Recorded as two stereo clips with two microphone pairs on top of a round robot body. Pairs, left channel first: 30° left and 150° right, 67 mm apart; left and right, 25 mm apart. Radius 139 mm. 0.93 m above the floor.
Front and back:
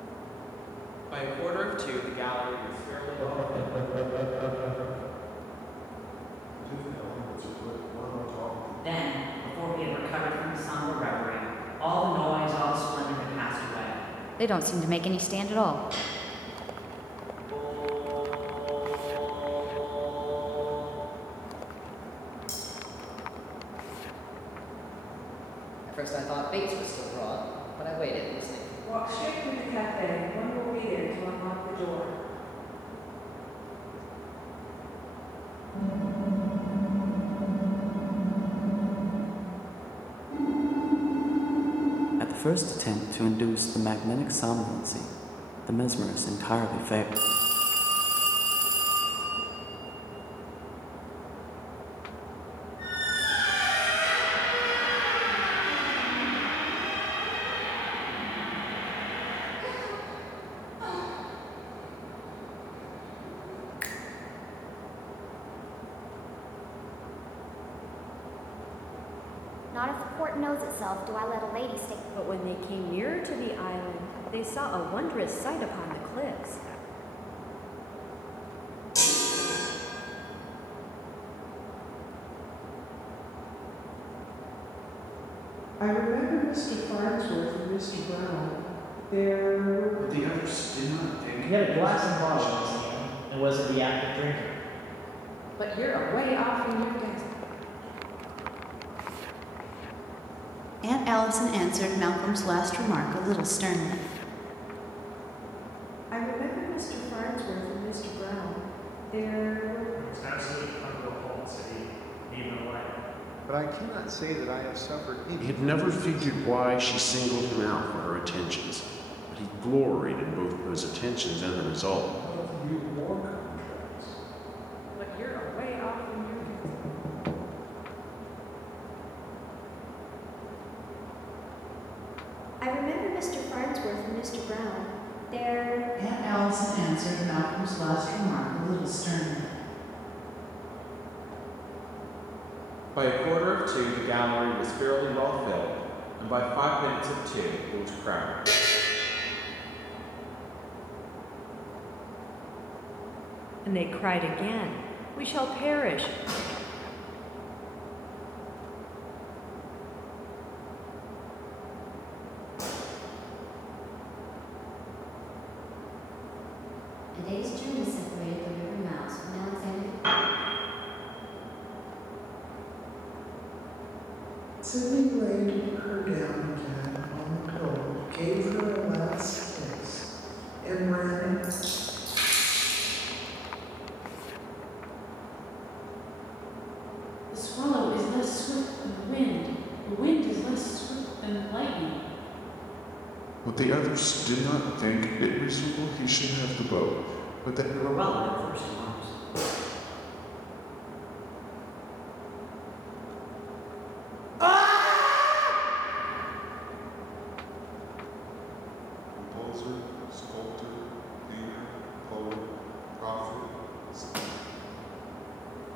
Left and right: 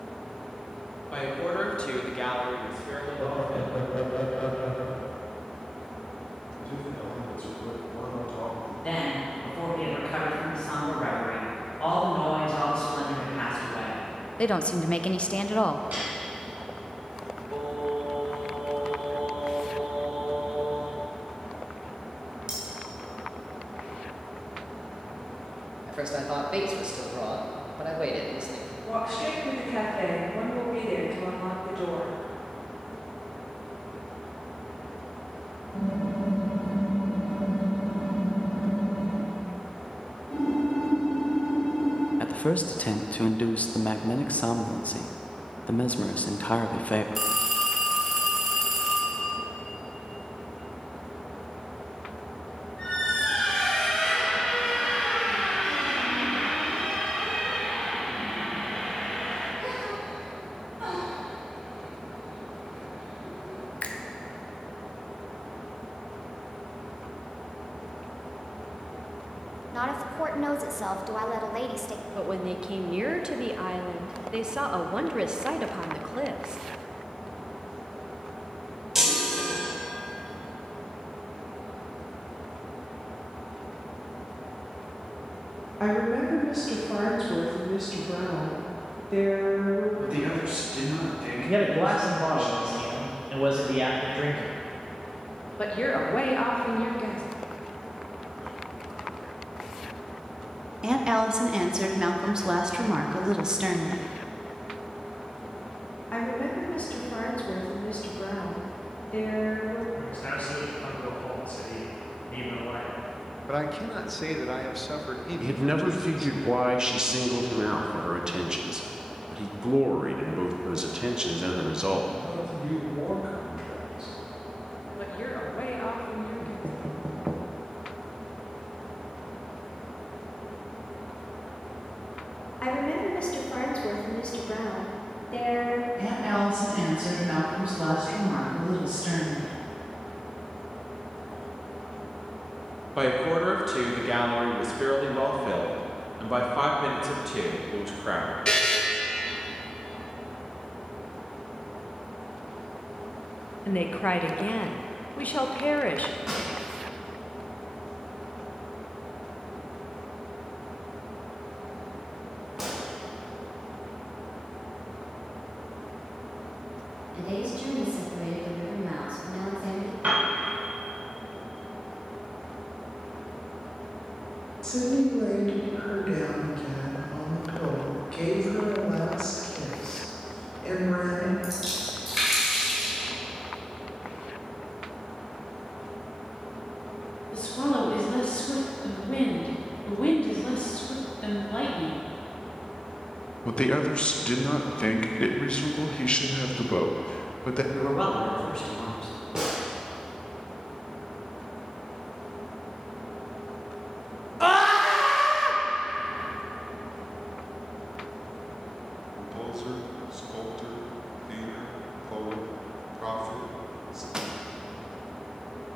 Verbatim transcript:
By a quarter of two, the gallery was fairly well filled. Then, before we had recovered from the somber reverie, all the noise, all the splendor had passed away. They don't seem to make any stand at all. At first I thought Bates was still abroad, but I waited listening. Walk straight through the cafe. One will be there to unlock the door. At the first attempt to induce the magnetic somnolency, the mesmerist entirely failed. Not if the port knows itself do I let a lady stick. But when they came nearer to the island, they saw a wondrous sight upon the cliffs. I remember Mister Farnsworth and Mister Brown. There... But the others did not think... He had a glass and bottle in his hand, and was in the act of drinking. But you're way off in your guess. Aunt Allison answered Malcolm's last remark a little sternly. I remember Mister Farnsworth and Mister Brown. There was absolutely come to a halt, said he, even away. But I cannot say that I have suffered any. He had never figured why she singled him out for her attentions, but he gloried in both those attentions and the result. You more contracts. But you're way off in your I remember Mister Farnsworth and Mister Brown. There... Aunt Allison answered Malcolm's last remark a little sternly. By a quarter of two, the gallery was fairly well filled, and by five minutes of two, it was crowded. And they cried again, "We shall perish." A day's journey separated the river mouths from Alexander. Sydney laid her down again on the pillow, gave her a last kiss, and ran. The swallow is less swift than the wind. The wind is less swift than lightning. What the others did not think it reasonable he should have the boat, but that they were well in their first arms. Composer, sculptor, painter, poet, prophet.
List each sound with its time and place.
1.1 s a woman speaking: 130° left, 1.8 m; by 3.8 s 30° right, 2.5 m
3.2 s laughter: 140° left, 1.1 m
6.6 s a man speaking: 90° left, 2 m
8.8 s a woman speaking: 135° left, 1.9 m
14.4 s a woman speaking: 105° left, 0.5 m
15.9 s a piano: 75° right, 2 m
17.5 s singing: 90° right, 1.2 m
22.5 s cutlery clinking: 25° right, 0.6 m
25.9 s a man speaking: 40° right, 1.1 m
28.9 s a woman speaking: straight ahead, 2 m
35.7 s typing on a keyboard: 40° left, 1.9 m
42.2 s a man speaking: 90° left, 0.5 m
47.1 s a phone ringing: 170° right, 0.6 m
52.8 s a squeak: 45° left, 1.0 m
59.6 s a gasp: 110° right, 1.8 m
63.8 s a finger snap: 100° left, 0.7 m
69.7 s a woman speaking: 175° right, 0.8 m
72.2 s a woman speaking: 30° right, 0.6 m
79.0 s a chime: 15° right, 1.2 m
85.8 s a woman speaking: 5° right, 1.1 m
90.0 s a man speaking: 130° right, 2.5 m
91.5 s a man speaking: 140° right, 0.7 m
95.6 s a woman speaking: 55° left, 1.1 m
100.8 s a woman speaking: 75° right, 0.9 m
106.1 s a woman speaking: 90° left, 1.2 m
110.0 s a man speaking: 90° left, 1.3 m
113.5 s a man speaking: straight behind, 0.7 m
115.4 s a man speaking: 80° right, 0.9 m
122.1 s a man speaking: 30° right, 1.8 m
125.0 s a woman speaking: 90° left, 1.1 m
126.4 s knocking: 35° right, 0.7 m
132.6 s a woman speaking: 130° left, 1.5 m
136.0 s a woman speaking: 60° right, 3 m
143.0 s a woman speaking: 165° right, 0.8 m
148.4 s a buzzer: 40° left, 1.2 m
153.7 s a woman speaking: 100° left, 0.6 m
156.3 s a pop: 15° right, 2.5 m
162.6 s a gunshot: 10° right, 1.5 m
167.1 s a woman speaking: 60° right, 2 m
170.0 s a piano: 90° right, 2 m
174.6 s a woman speaking: 160° left, 2 m
181.4 s a splash: 170° right, 2.5 m
187.3 s a woman speaking: 60° left, 1.8 m
193.4 s a man speaking: 50° left, 0.7 m
197.7 s a man speaking: 155° left, 1.8 m
199.3 s a gunshot: 25° right, 0.9 m
204.4 s a scream: 175° left, 0.9 m
209.2 s a man speaking: 160° right, 1.2 m
214.1 s a pop: 120° right, 1.0 m